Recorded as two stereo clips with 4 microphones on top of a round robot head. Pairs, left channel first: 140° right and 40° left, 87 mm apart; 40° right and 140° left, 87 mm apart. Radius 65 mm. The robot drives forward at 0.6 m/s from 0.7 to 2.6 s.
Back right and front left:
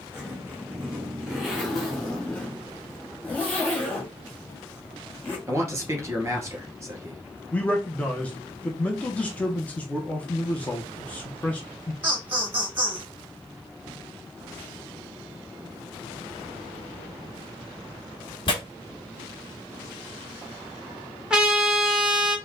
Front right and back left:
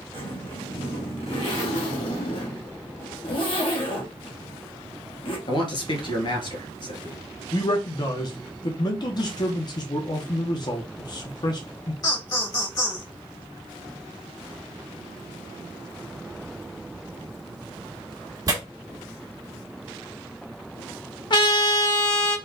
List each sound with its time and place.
0.1 s a zipper: 35° right, 2 m; by 5.4 s 65° right, 1.4 m
5.5 s a man speaking: 15° right, 1.8 m
7.5 s a man speaking: 65° right, 0.8 m
12.0 s laughter: 20° right, 1.2 m
18.5 s tearing paper: 170° right, 1.4 m
21.3 s a trumpet: 40° right, 1.3 m